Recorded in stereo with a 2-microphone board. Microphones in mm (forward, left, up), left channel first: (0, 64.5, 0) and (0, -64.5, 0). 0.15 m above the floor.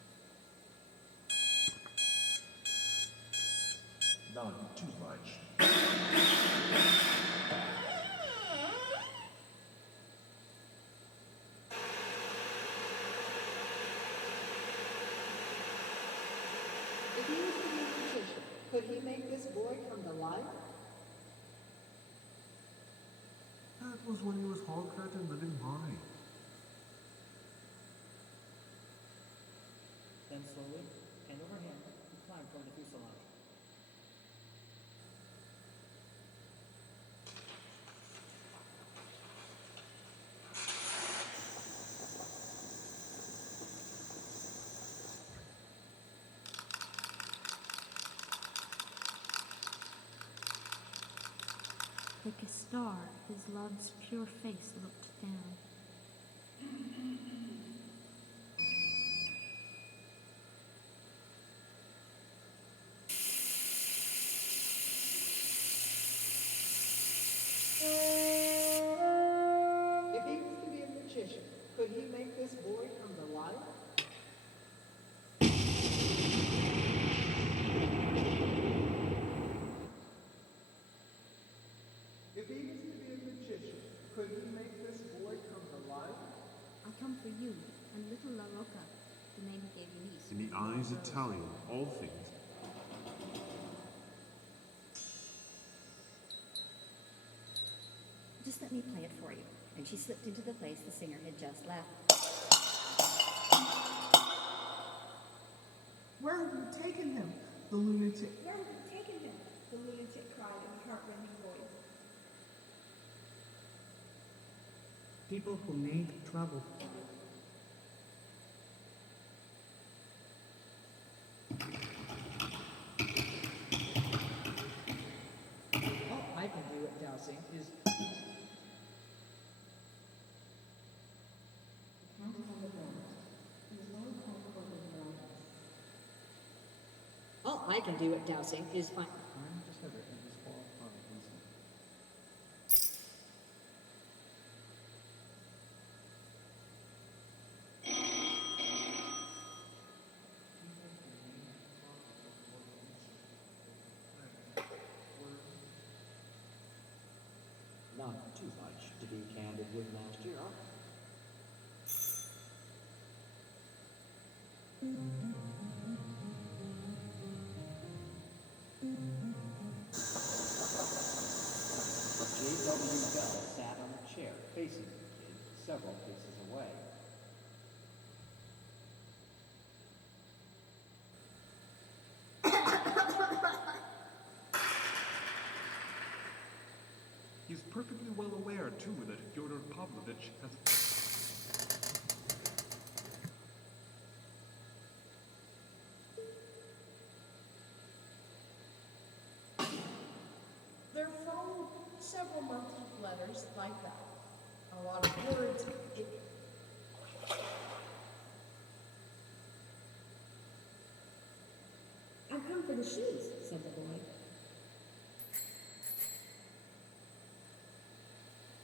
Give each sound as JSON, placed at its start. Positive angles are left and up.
{"t": 1.3, "sound": "an alarm clock", "side_deg": -45, "distance_m": 0.5}
{"t": 4.2, "sound": "a man speaking", "side_deg": 5, "distance_m": 5.5}
{"t": 5.6, "sound": "a drill", "side_deg": 75, "distance_m": 4.5}
{"t": 7.5, "sound": "a squeak", "side_deg": -45, "distance_m": 0.7}
{"t": 11.7, "sound": "boiling", "side_deg": 55, "distance_m": 4.0}
{"t": 17.1, "sound": "a woman speaking", "side_deg": 75, "distance_m": 3.5}
{"t": 23.8, "sound": "a man speaking", "side_deg": -20, "distance_m": 1.3}
{"t": 30.3, "sound": "a man speaking", "side_deg": 55, "distance_m": 3.0}
{"t": 37.3, "sound": "tearing paper", "side_deg": 20, "distance_m": 4.5}
{"t": 41.3, "sound": "boiling", "side_deg": 80, "distance_m": 4.5}
{"t": 45.3, "sound": "ticking", "side_deg": 20, "distance_m": 1.5}
{"t": 52.2, "sound": "a woman speaking", "side_deg": 15, "distance_m": 1.2}
{"t": 56.6, "sound": "throat clearing", "side_deg": 80, "distance_m": 8.0}
{"t": 58.6, "sound": "an alarm", "side_deg": 35, "distance_m": 2.0}
{"t": 63.1, "sound": "frying", "side_deg": 65, "distance_m": 1.0}
{"t": 67.8, "sound": "a flute", "side_deg": -25, "distance_m": 3.0}
{"t": 70.1, "sound": "a woman speaking", "side_deg": 75, "distance_m": 3.5}
{"t": 74.0, "sound": "a snare drum", "side_deg": -55, "distance_m": 0.6}
{"t": 75.4, "sound": "an explosion", "side_deg": -70, "distance_m": 1.2}
{"t": 82.3, "sound": "a woman speaking", "side_deg": 50, "distance_m": 8.5}
{"t": 86.8, "sound": "a woman speaking", "side_deg": 30, "distance_m": 1.4}
{"t": 90.3, "sound": "a man speaking", "side_deg": -20, "distance_m": 1.3}
{"t": 92.5, "sound": "knocking", "side_deg": 70, "distance_m": 4.0}
{"t": 95.0, "sound": "a chime", "side_deg": -20, "distance_m": 3.5}
{"t": 96.3, "sound": "a bell", "side_deg": -30, "distance_m": 2.0}
{"t": 98.4, "sound": "a woman speaking", "side_deg": -15, "distance_m": 2.5}
{"t": 102.1, "sound": "breaking glass", "side_deg": 45, "distance_m": 1.3}
{"t": 106.2, "sound": "a woman speaking", "side_deg": -30, "distance_m": 1.3}
{"t": 108.4, "sound": "a woman speaking", "side_deg": 55, "distance_m": 3.5}
{"t": 115.3, "sound": "a man speaking", "side_deg": 25, "distance_m": 1.3}
{"t": 116.8, "sound": "a snare drum", "side_deg": 55, "distance_m": 2.5}
{"t": 121.5, "sound": "typing on a keyboard", "side_deg": 60, "distance_m": 4.0}
{"t": 126.1, "sound": "a woman speaking", "side_deg": 30, "distance_m": 2.0}
{"t": 127.9, "sound": "a guitar", "side_deg": -25, "distance_m": 2.5}
{"t": 132.0, "sound": "a woman speaking", "side_deg": 70, "distance_m": 6.5}
{"t": 137.4, "sound": "a woman speaking", "side_deg": -50, "distance_m": 1.6}
{"t": 139.2, "sound": "a man speaking", "side_deg": 40, "distance_m": 3.0}
{"t": 142.7, "sound": "a rattle", "side_deg": -75, "distance_m": 2.0}
{"t": 147.8, "sound": "a phone ringing", "side_deg": -60, "distance_m": 2.0}
{"t": 150.6, "sound": "a man speaking", "side_deg": 55, "distance_m": 6.0}
{"t": 154.6, "sound": "tapping", "side_deg": -35, "distance_m": 2.5}
{"t": 157.9, "sound": "a man speaking", "side_deg": -45, "distance_m": 3.0}
{"t": 161.9, "sound": "a doorbell", "side_deg": 65, "distance_m": 5.0}
{"t": 164.8, "sound": "a piano", "side_deg": -45, "distance_m": 2.5}
{"t": 169.9, "sound": "boiling", "side_deg": 35, "distance_m": 7.0}
{"t": 172.3, "sound": "a man speaking", "side_deg": 70, "distance_m": 3.5}
{"t": 178.1, "sound": "a child speaking", "side_deg": 15, "distance_m": 3.5}
{"t": 182.4, "sound": "a cough", "side_deg": -25, "distance_m": 1.1}
{"t": 184.5, "sound": "a rattle", "side_deg": 45, "distance_m": 8.5}
{"t": 187.5, "sound": "a man speaking", "side_deg": 10, "distance_m": 1.6}
{"t": 190.7, "sound": "frying", "side_deg": -30, "distance_m": 0.6}
{"t": 196.2, "sound": "a cowbell", "side_deg": 80, "distance_m": 7.0}
{"t": 199.6, "sound": "a snare drum", "side_deg": -5, "distance_m": 6.5}
{"t": 200.9, "sound": "a woman speaking", "side_deg": 45, "distance_m": 2.5}
{"t": 205.0, "sound": "a splash", "side_deg": -40, "distance_m": 1.3}
{"t": 206.9, "sound": "a splash", "side_deg": -35, "distance_m": 4.0}
{"t": 212.3, "sound": "a woman speaking", "side_deg": 60, "distance_m": 4.5}
{"t": 215.2, "sound": "a bicycle bell", "side_deg": 25, "distance_m": 6.5}